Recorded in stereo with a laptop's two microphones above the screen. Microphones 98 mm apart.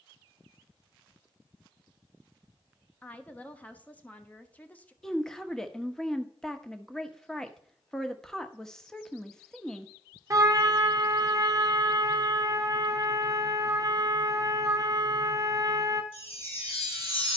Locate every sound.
3.0 s a woman speaking: 15° left (ahead or behind), 0.8 m
5.0 s a woman speaking: 5° left (ahead or behind), 1.0 m
10.3 s a trumpet: 35° right (ahead or behind), 0.6 m
16.1 s a chime: 80° left, 5 m